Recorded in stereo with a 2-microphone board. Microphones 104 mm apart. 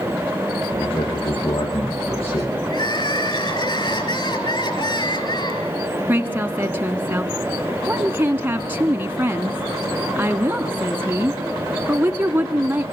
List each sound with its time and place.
0.7 s a man speaking: 55° left (ahead or behind), 7.5 m
2.7 s crying: 45° left (ahead or behind), 4 m
6.1 s a woman speaking: 20° right (ahead or behind), 1.1 m